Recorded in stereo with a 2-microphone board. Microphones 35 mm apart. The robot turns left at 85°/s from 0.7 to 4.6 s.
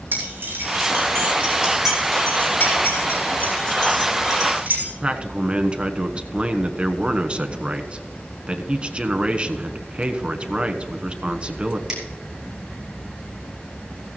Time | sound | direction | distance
0.1 | keys jangling | 65° right (ahead or behind) | 7 m
5.0 | a man speaking | 30° right (ahead or behind) | 1.1 m
11.9 | a finger snap | 15° right (ahead or behind) | 5.5 m